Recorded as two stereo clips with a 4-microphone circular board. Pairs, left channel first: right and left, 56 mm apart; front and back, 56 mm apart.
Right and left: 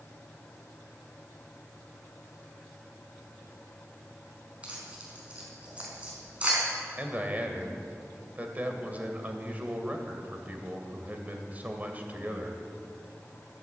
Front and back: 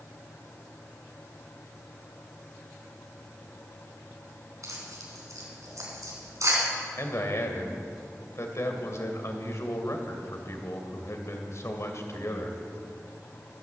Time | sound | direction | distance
4.6 | tearing paper | 160° left | 4.5 m
7.0 | a man speaking | 30° left | 2.5 m